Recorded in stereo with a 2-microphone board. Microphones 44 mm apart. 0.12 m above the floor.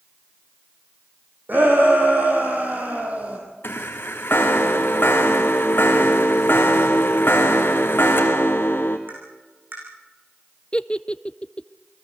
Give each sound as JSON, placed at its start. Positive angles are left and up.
{"t": 1.5, "sound": "a shout", "side_deg": -45, "distance_m": 5.5}
{"t": 3.6, "sound": "a chime", "side_deg": 50, "distance_m": 2.5}
{"t": 9.1, "sound": "tapping", "side_deg": -50, "distance_m": 10.0}
{"t": 10.7, "sound": "a giggle", "side_deg": 25, "distance_m": 0.6}